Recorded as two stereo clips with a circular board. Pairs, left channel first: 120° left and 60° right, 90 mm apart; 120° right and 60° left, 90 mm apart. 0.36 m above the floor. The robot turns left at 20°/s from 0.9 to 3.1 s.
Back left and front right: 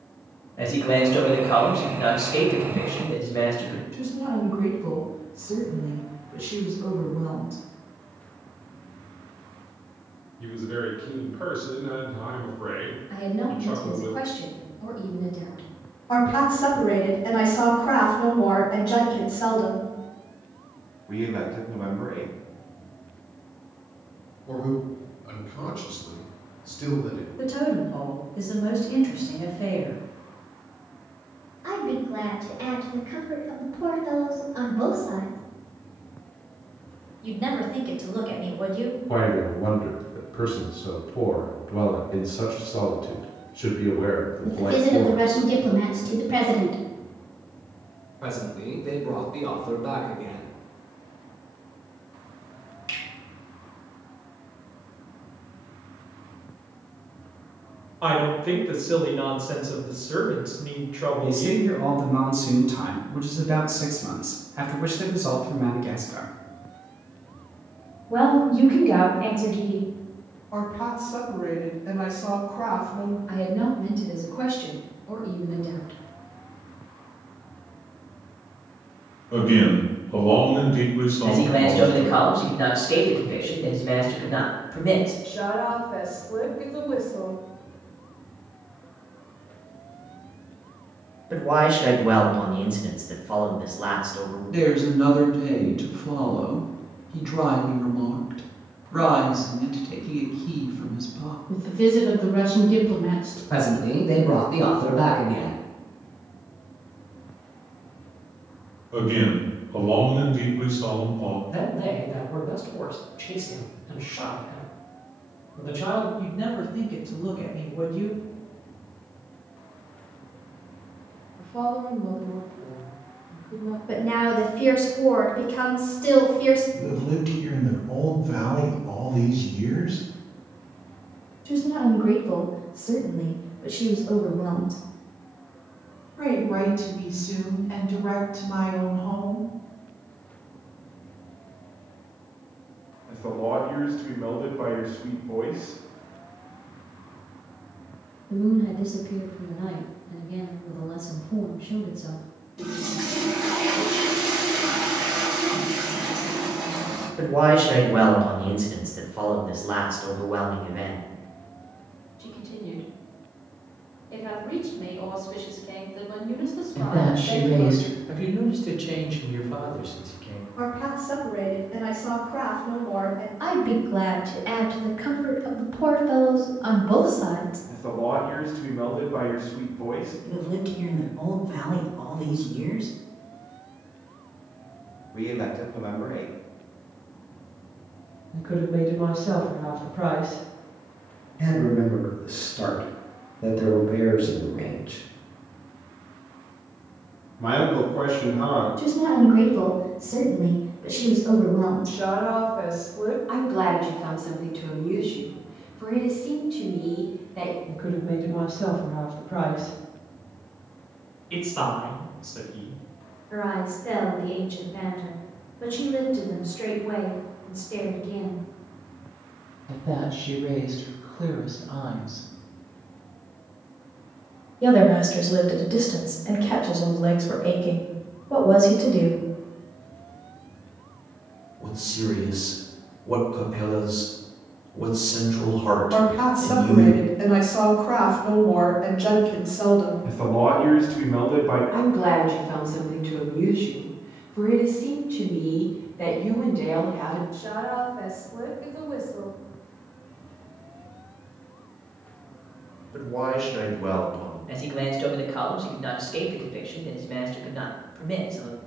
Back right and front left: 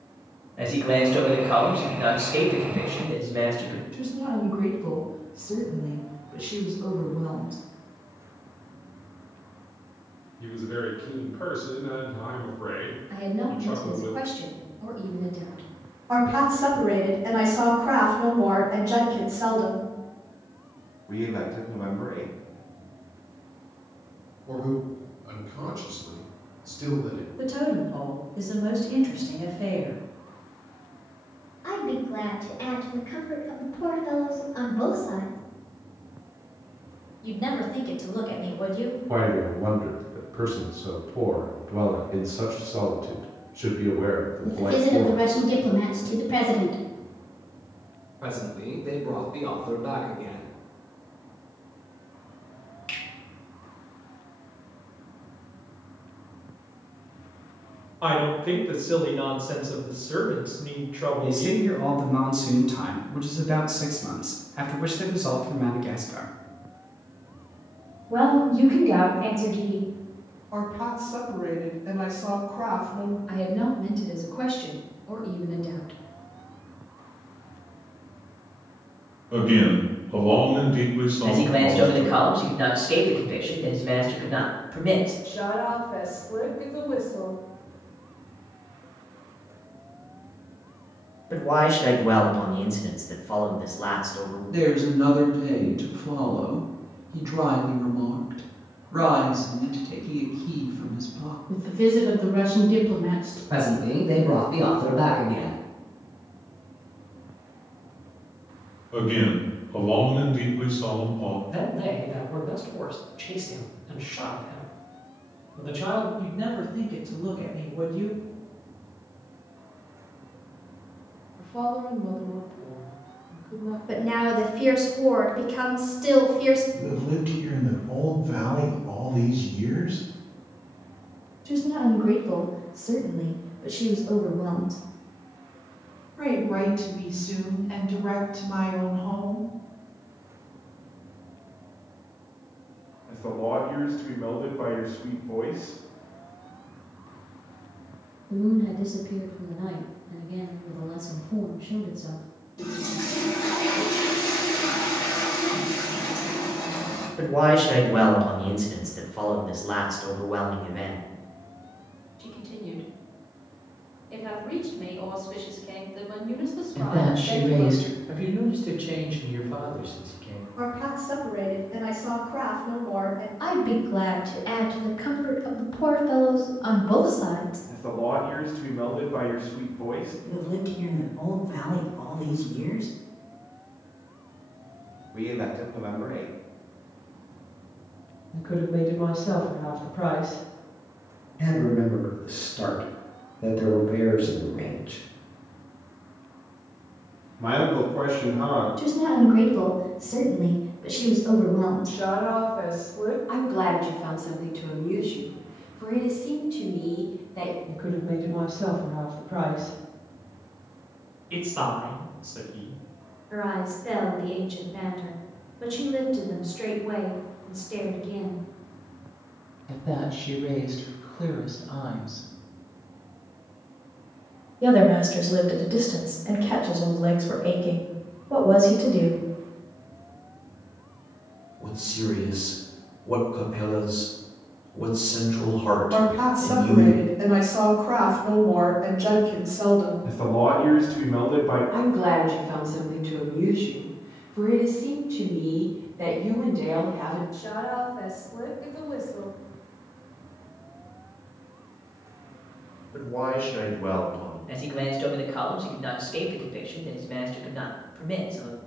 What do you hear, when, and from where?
0.6 s a man speaking: 135° left, 1.2 m; by 3.8 s 95° left, 1.2 m
3.9 s a woman speaking: 5° right, 1.3 m
10.4 s a man speaking: 130° right, 1.6 m
13.1 s a woman speaking: 110° left, 2.0 m
16.1 s a woman speaking: 100° left, 2.0 m
21.1 s a man speaking: 115° right, 1.6 m
24.5 s a man speaking: 50° left, 1.4 m
27.4 s a woman speaking: 85° left, 1.3 m
31.6 s a woman speaking: 80° right, 1.3 m
37.2 s a woman speaking: 135° right, 1.2 m
39.1 s a man speaking: 105° left, 1.6 m
44.4 s a woman speaking: 105° right, 1.7 m
48.2 s a man speaking: 35° left, 1.3 m
52.9 s a finger snap: 50° right, 1.3 m
58.0 s a woman speaking: 5° left, 1.1 m
61.2 s a man speaking: 15° right, 1.0 m
68.1 s a woman speaking: 30° left, 1.2 m
70.5 s a woman speaking: 90° left, 1.3 m
73.3 s a woman speaking: 155° left, 0.8 m
79.3 s a man speaking: 110° left, 1.0 m
81.2 s a man speaking: 130° left, 1.6 m
85.2 s a woman speaking: 165° right, 1.2 m
91.3 s a man speaking: 125° right, 0.9 m
94.5 s a woman speaking: 25° left, 1.2 m
101.5 s a woman speaking: 70° left, 0.9 m
103.5 s a man speaking: 75° left, 2.0 m
108.9 s a man speaking: 55° right, 1.1 m
111.5 s a man speaking: 150° left, 1.5 m
116.2 s a woman speaking: 80° left, 1.7 m
121.4 s a woman speaking: 170° left, 0.8 m
123.9 s a woman speaking: 140° left, 0.8 m
126.7 s a man speaking: 30° left, 1.3 m
131.4 s a woman speaking: 75° left, 1.9 m
136.2 s a woman speaking: 165° left, 1.0 m
143.1 s a man speaking: 110° right, 1.0 m
148.3 s a woman speaking: 75° left, 1.9 m
152.6 s a toilet flushing: 145° right, 1.0 m
157.2 s a man speaking: 25° right, 0.9 m
162.2 s a woman speaking: 145° left, 1.2 m
166.8 s a woman speaking: 150° left, 1.1 m
168.1 s a man speaking: 20° left, 0.9 m
170.6 s a woman speaking: 55° left, 1.2 m
173.4 s a woman speaking: 115° right, 1.6 m
177.7 s a man speaking: straight behind, 1.0 m
180.2 s a man speaking: 130° right, 0.9 m
185.1 s a man speaking: 115° left, 1.1 m
188.3 s a woman speaking: 120° right, 1.8 m
191.4 s a man speaking: straight behind, 1.3 m
197.4 s a man speaking: 100° left, 1.9 m
198.8 s a woman speaking: 30° right, 1.3 m
201.9 s a woman speaking: 125° right, 1.0 m
203.3 s a woman speaking: 155° right, 1.4 m
207.7 s a woman speaking: 75° left, 1.7 m
211.3 s a man speaking: 55° left, 1.1 m
213.3 s a woman speaking: 150° left, 1.3 m
219.7 s a woman speaking: 35° right, 1.1 m
224.6 s a woman speaking: 70° left, 1.0 m
231.6 s a man speaking: 150° right, 1.5 m
235.9 s a woman speaking: 40° left, 1.3 m
240.0 s a man speaking: 135° right, 1.5 m
241.7 s a woman speaking: 75° left, 1.1 m
247.3 s a woman speaking: 95° right, 1.1 m
252.9 s a man speaking: 150° right, 0.9 m
254.5 s a man speaking: 175° right, 0.9 m